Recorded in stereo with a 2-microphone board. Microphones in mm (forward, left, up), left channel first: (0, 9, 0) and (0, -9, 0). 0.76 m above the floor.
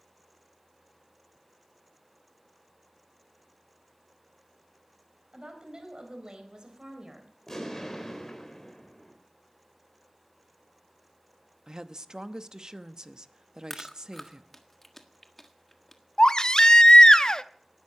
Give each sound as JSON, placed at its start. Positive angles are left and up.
{"t": 5.3, "sound": "a woman speaking", "side_deg": -55, "distance_m": 4.5}
{"t": 7.5, "sound": "an explosion", "side_deg": 20, "distance_m": 3.5}
{"t": 11.7, "sound": "a woman speaking", "side_deg": -40, "distance_m": 0.8}
{"t": 13.7, "sound": "chewing", "side_deg": 15, "distance_m": 1.5}
{"t": 16.2, "sound": "a baby crying", "side_deg": 40, "distance_m": 0.5}